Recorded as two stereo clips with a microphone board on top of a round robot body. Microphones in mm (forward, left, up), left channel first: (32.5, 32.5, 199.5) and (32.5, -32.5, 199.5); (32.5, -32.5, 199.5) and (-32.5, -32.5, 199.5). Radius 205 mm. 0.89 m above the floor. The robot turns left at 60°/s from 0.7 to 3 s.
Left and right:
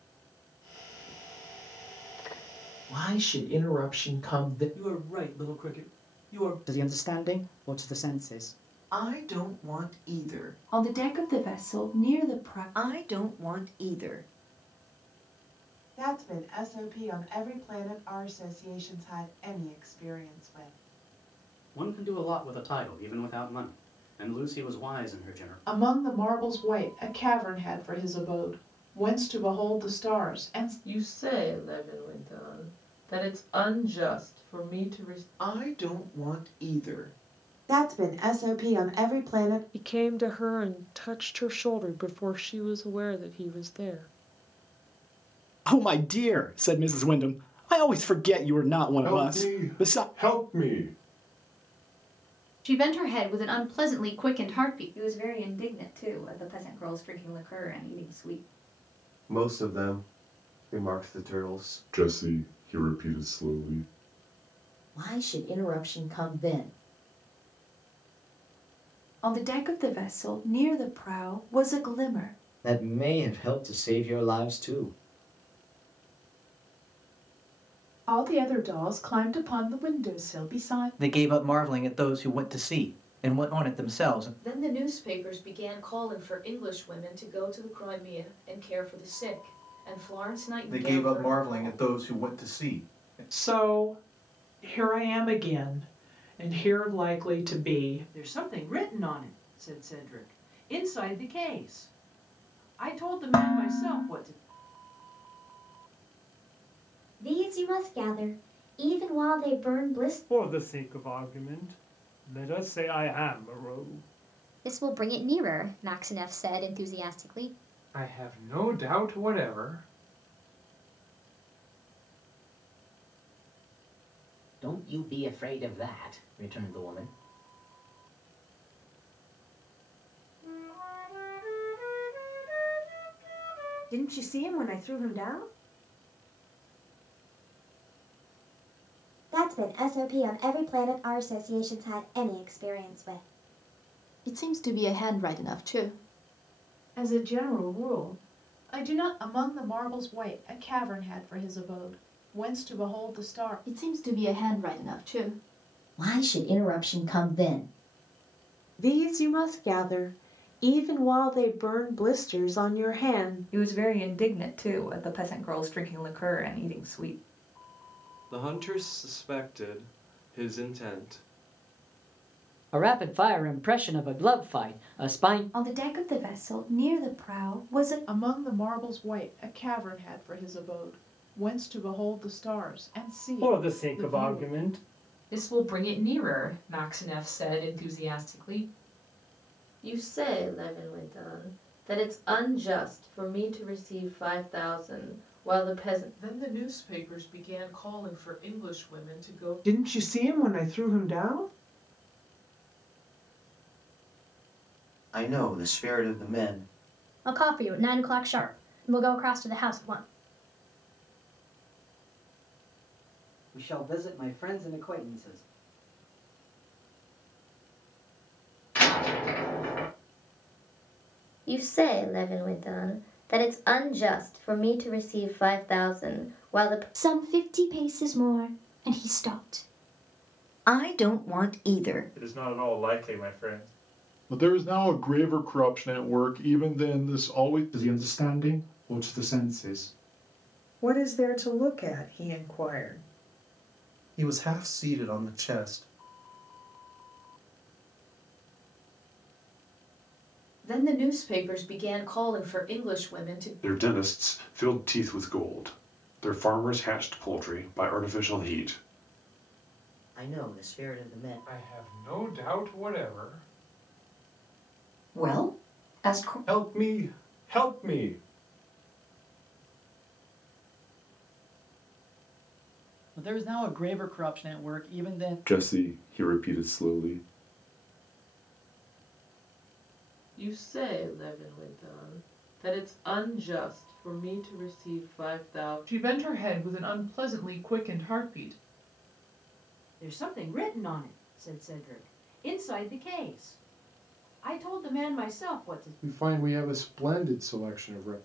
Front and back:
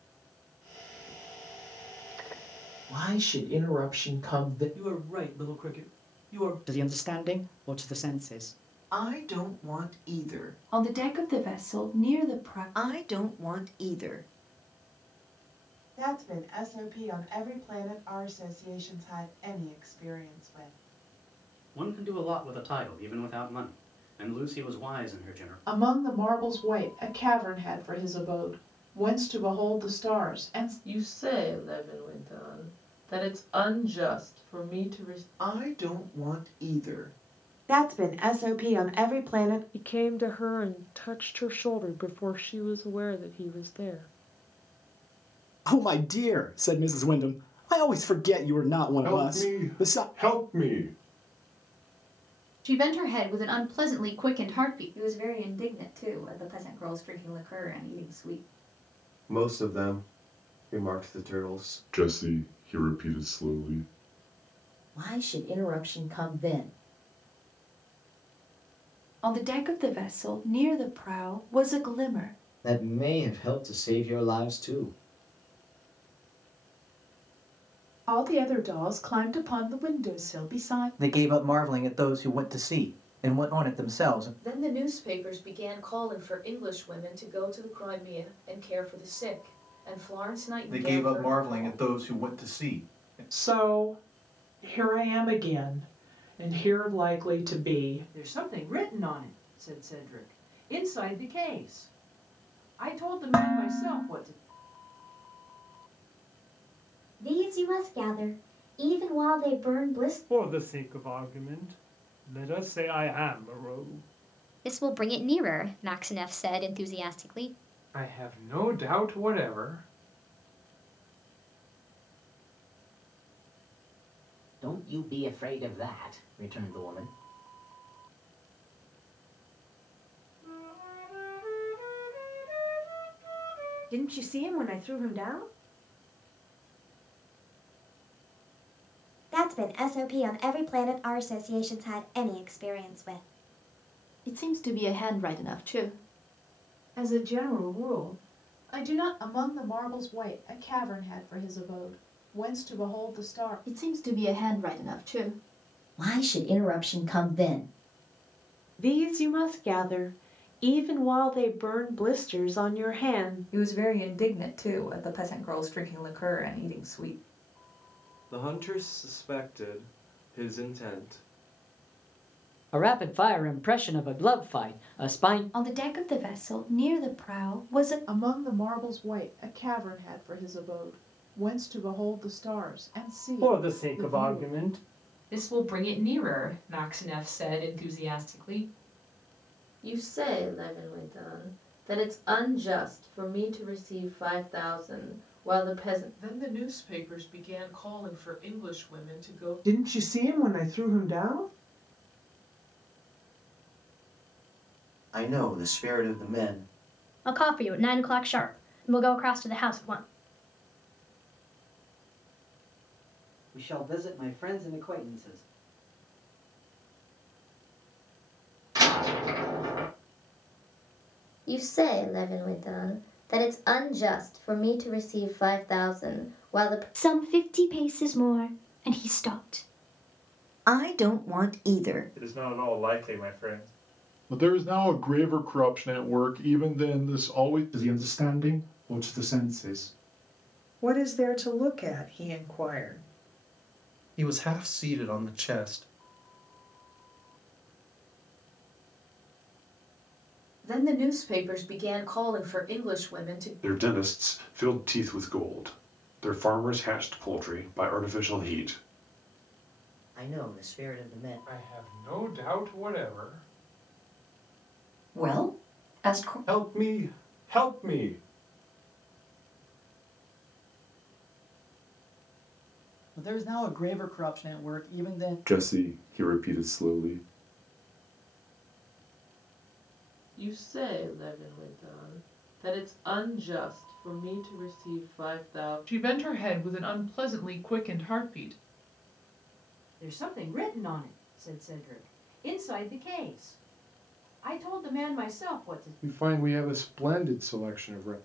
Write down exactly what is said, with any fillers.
Why should interruption come th- You are right, little cricket. You are... To the understanding or to the senses? I don't want either. On the deck of the vessel, near the pro... I don't want either. That's been S O P on every planet our association's had any experience with. One can do a lot with a title, even without money. And Lucy was wise in her general... Among the marbles white, a cavern had for his abode, whence to behold the stars, and... You say, Levin went on, that it's unjust for me to... Re- I don't want either. That's been S O P on every planet. He came to her and touched her shoulder before she was aware that he was there. Oh, my dear, said Missus Wyndham. I always forget you are not one Help of us. Me. Besi- Help me. She bent her head with an unpleasantly quickened heartbeat. He was very indignant, too, at the peasant girls drinking liquor and eating sweet. Most of them, remarked the turtles. Jessie, he repeated slowly. Why should interruption come then? On the deck of the vessel, near the prow, was a glimmer. That may have helped to save your lives, too. All the other dolls climbed upon the windowsill beside. They gave up marveling at those who went to sea, and went on it themselves. Then the newspapers began calling for English women to go to the Crimea and care for the sick, and Florence Nightingale... They gave up marveling at those who went to sea. So, here I am again, and here likely to be. There's something written on it, said Cedric, inside the case. I told the man myself what to... These you must gather, even while they burn bliss. For the sake of argument, let us say I am a rogue. This will bring it nearer, Maxineff said enthusiastically. I have no doubt whatever. Don't you be afraid of that, returned the woman. Didn't you see him when I threw him down? That's been S O P on every planet our association's had any experience with. It seems to be a hand right enough, too. As a general rule, I do not... Among the marbles white, a cavern had for his abode, whence to behold the star. It seems to be a hand right enough, too. Why should interruption come then? These you must gather, even while they burn blisters on your hand. He was very indignant, too, at the peasant girls drinking liquor and eating sweet. The hunters suspected his intent. A rapid-fire impression of a glove fight, a spine... On the deck of the vessel, near the prow, was a... Among the marbles white, a cavern had for his abode, whence to behold the stars, and see... For the sake the of view. Argument. This will bring it nearer, Maxineff said enthusiastically. You say, Levin went on, that it's unjust for me to receive five thousand... While the peasant... Then the newspapers began calling for English women to go... Didn't you see him when I threw him down? I know the spirit of the men. I'll call for you at nine o'clock sharp, and we'll go across to the house at once. We shall visit my friends and acquaintances. You say, Levin went on, that it's unjust for me to receive five thousand, while the... Some fifty paces more, and he stopped. I don't want either. It is not at all likely, my friend. But there is now a graver corruption at work, even then this always... To the understanding, or to the senses? What is there to look at, he inquired. He was half seated on the chest. Then the newspapers began calling for English women to... Their dentists filled teeth with gold. Their farmers hatched poultry by artificial heat. I know the spirit of the men. I have no doubt whatever. Well, asked... Help me! Help me! But there is now a graver corruption at work, even then... Jessie, he repeated slowly. You say, Levin went on, that it's unjust for me to receive five thousand... She bent her head with an unpleasantly quickened heartbeat. There's something written on it, said Cedric, inside the case. I told the man myself what to... We find we have a splendid selection of... Rep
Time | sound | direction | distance
2.9 | a woman speaking | 175° right | 1.6 m
4.8 | a man speaking | 125° left | 0.9 m
6.7 | a man speaking | 85° left | 0.6 m
8.9 | a woman speaking | 130° right | 1.4 m
10.7 | a woman speaking | 110° left | 1.5 m
12.8 | a woman speaking | 110° right | 0.7 m
16.0 | a woman speaking | 160° left | 1.8 m
21.8 | a man speaking | 110° left | 0.9 m
25.7 | a woman speaking | 165° left | 1.8 m
30.9 | a woman speaking | 115° left | 1.7 m
35.4 | a woman speaking | 155° left | 1.3 m
37.7 | a woman speaking | 115° right | 0.7 m
39.7 | a woman speaking | 5° right | 0.5 m
45.7 | a man speaking | 15° left | 0.5 m
49.0 | a man speaking | 125° left | 1.4 m
52.6 | a woman speaking | straight behind | 1.0 m
55.0 | a woman speaking | 145° left | 1.3 m
59.3 | a man speaking | 135° right | 0.9 m
61.9 | a man speaking | 100° right | 1.3 m
65.0 | a woman speaking | 125° left | 1.2 m
69.2 | a woman speaking | 120° left | 1.1 m
72.6 | a man speaking | 30° left | 0.7 m
78.1 | a woman speaking | 140° right | 0.8 m
81.0 | a man speaking | 175° right | 0.7 m
84.4 | a woman speaking | 160° left | 1.7 m
90.7 | a man speaking | 130° left | 1.6 m
93.3 | a woman speaking | 170° right | 1.1 m
98.1 | a woman speaking | 170° left | 1.5 m
103.3 | dishes clattering | 100° left | 0.5 m
107.2 | a woman speaking | 175° right | 1.6 m
110.3 | a woman speaking | 135° left | 0.7 m
114.7 | a woman speaking | 90° right | 0.5 m
117.9 | a man speaking | 130° right | 0.9 m
124.6 | a man speaking | straight behind | 1.4 m
130.4 | a flute | 155° right | 0.7 m
133.9 | a woman speaking | 120° left | 1.0 m
139.3 | a woman speaking | 95° right | 0.8 m
144.3 | a woman speaking | 60° left | 0.5 m
147.0 | a woman speaking | 155° left | 1.7 m
149.2 | a woman speaking | straight ahead | 0.9 m
153.7 | a woman speaking | 165° right | 1.0 m
156.0 | a woman speaking | 90° left | 1.0 m
158.8 | a woman speaking | 70° left | 0.7 m
163.5 | a woman speaking | 30° left | 0.9 m
168.3 | a man speaking | 5° right | 0.8 m
172.7 | a man speaking | 45° right | 0.7 m
175.5 | a woman speaking | 75° right | 1.0 m
178.1 | a woman speaking | 165° left | 0.6 m
183.4 | a woman speaking | straight behind | 1.4 m
185.3 | a woman speaking | 115° left | 1.5 m
189.8 | a woman speaking | 175° left | 1.5 m
196.2 | a woman speaking | 115° left | 1.7 m
199.7 | a woman speaking | 175° right | 0.8 m
205.1 | a man speaking | 155° left | 1.7 m
207.2 | a woman speaking | 75° right | 0.7 m
213.5 | a man speaking | 120° left | 1.3 m
218.8 | a door slam | 160° left | 0.9 m
221.5 | a woman speaking | 30° left | 0.7 m
226.9 | a woman speaking | 75° right | 0.6 m
230.7 | a woman speaking | 150° left | 0.6 m
232.2 | a man speaking | straight behind | 1.5 m
234.3 | a man speaking | 140° left | 0.8 m
237.7 | a man speaking | 140° left | 1.2 m
240.8 | a woman speaking | 90° left | 1.1 m
244.2 | a man speaking | 105° right | 0.9 m
250.6 | a woman speaking | 155° left | 1.6 m
253.6 | a man speaking | 135° left | 1.1 m
260.1 | a man speaking | 135° left | 1.5 m
261.5 | a man speaking | 165° left | 1.8 m
265.1 | a woman speaking | 115° left | 1.6 m
266.5 | a man speaking | 165° left | 1.7 m
273.2 | a man speaking | 20° right | 0.8 m
275.5 | a man speaking | 145° left | 0.7 m
280.4 | a woman speaking | 170° left | 2.0 m
285.9 | a woman speaking | 75° right | 0.8 m
290.0 | a woman speaking | 160° left | 1.6 m
296.0 | a man speaking | 125° right | 0.7 m